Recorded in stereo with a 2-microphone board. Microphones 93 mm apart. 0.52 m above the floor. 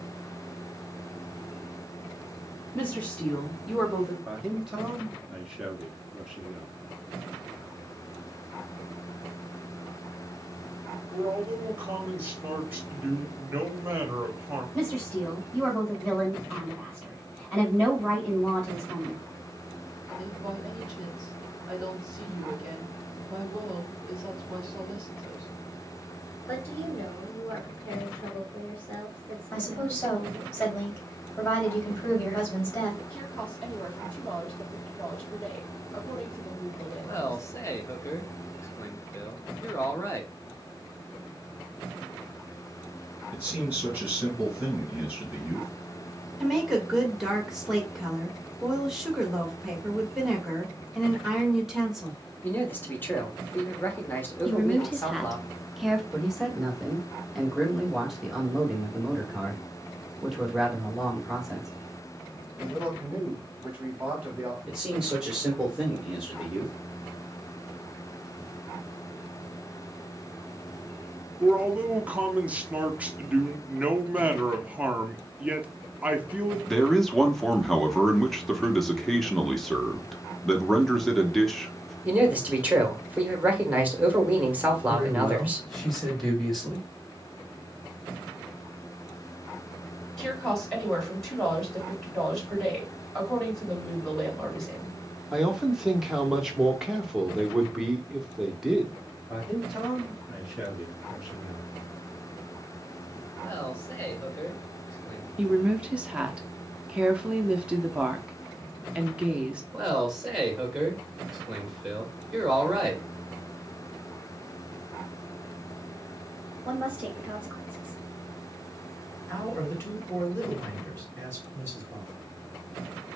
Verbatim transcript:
Mister Steele, you are both... Backing Tom? I shouted, rushing up. Geraldo will call me Snarks to do no manner of harm. Mister Steele, you are both a villain and a bastard, and have no right in law to this home. If by any chance I don't see you again, my world is at my solicitors. But do you know you are preparing trouble for yourself? I suppose so, said Link, provided you can prove your husband's death. Care costs anywhere from two dollars to fifty dollars per day, according to the legal limits. Well, say, Hooker, exclaimed Phil, you're all right. It seems such a simple thing, answered the youth. To make a good dark slate color, boil sugar loaf paper with vinegar in an iron utensil. You knew this to be true, but you recognized He removed his hat. Carefully. But he said nothing, and grimly watched the unloading of the motor car, which was rather a long process. The little canoe, which we bought of the... It seems such a simple thing, answered the youth. For although common Snarks do no manner of harm, yet I feel it... There is one form, however, in which the fruit is occasionally served, that renders it a dish... You knew this to be true, for you had recognized overweening self-love in others. She said dubiously. Care costs anywhere from two dollars to fifty dollars per day, according to the mood the landlord is in. I often think how much more careful they would be if they did. I think, Tom, I shouted, rushing out. Well, say, Hooker. He removed his hat, carefully lifted the bark, and gazed. Well, say, Hooker, exclaimed Phil, you're all right. One must take the consequences. How are the two poor little minders? Asked Missus Buffalo.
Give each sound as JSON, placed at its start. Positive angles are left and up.
{"t": 2.8, "sound": "a woman speaking", "side_deg": 25, "distance_m": 1.4}
{"t": 4.2, "sound": "a man speaking", "side_deg": -5, "distance_m": 0.7}
{"t": 11.1, "sound": "a man speaking", "side_deg": -25, "distance_m": 1.1}
{"t": 14.7, "sound": "a woman speaking", "side_deg": 0, "distance_m": 2.5}
{"t": 20.1, "sound": "a woman speaking", "side_deg": -10, "distance_m": 1.6}
{"t": 26.5, "sound": "a woman speaking", "side_deg": 20, "distance_m": 1.6}
{"t": 29.5, "sound": "a woman speaking", "side_deg": 20, "distance_m": 2.5}
{"t": 33.1, "sound": "a woman speaking", "side_deg": 15, "distance_m": 1.6}
{"t": 37.0, "sound": "a man speaking", "side_deg": 30, "distance_m": 0.8}
{"t": 43.3, "sound": "a man speaking", "side_deg": -15, "distance_m": 2.5}
{"t": 46.4, "sound": "a woman speaking", "side_deg": -5, "distance_m": 1.4}
{"t": 52.4, "sound": "a man speaking", "side_deg": 20, "distance_m": 1.1}
{"t": 54.5, "sound": "a woman speaking", "side_deg": 0, "distance_m": 0.7}
{"t": 56.1, "sound": "a man speaking", "side_deg": 0, "distance_m": 1.5}
{"t": 62.6, "sound": "a man speaking", "side_deg": -15, "distance_m": 1.7}
{"t": 64.7, "sound": "a man speaking", "side_deg": -10, "distance_m": 1.2}
{"t": 71.4, "sound": "a man speaking", "side_deg": -15, "distance_m": 0.7}
{"t": 76.7, "sound": "a man speaking", "side_deg": 5, "distance_m": 0.8}
{"t": 82.0, "sound": "a man speaking", "side_deg": -15, "distance_m": 1.2}
{"t": 84.9, "sound": "a man speaking", "side_deg": 0, "distance_m": 1.9}
{"t": 90.2, "sound": "a woman speaking", "side_deg": 5, "distance_m": 3.0}
{"t": 95.3, "sound": "a man speaking", "side_deg": -5, "distance_m": 0.9}
{"t": 99.3, "sound": "a man speaking", "side_deg": -10, "distance_m": 2.0}
{"t": 103.4, "sound": "a man speaking", "side_deg": 25, "distance_m": 1.6}
{"t": 105.4, "sound": "a woman speaking", "side_deg": -10, "distance_m": 0.6}
{"t": 109.7, "sound": "a man speaking", "side_deg": -5, "distance_m": 1.7}
{"t": 116.7, "sound": "a woman speaking", "side_deg": -20, "distance_m": 1.4}
{"t": 119.3, "sound": "a man speaking", "side_deg": 25, "distance_m": 2.5}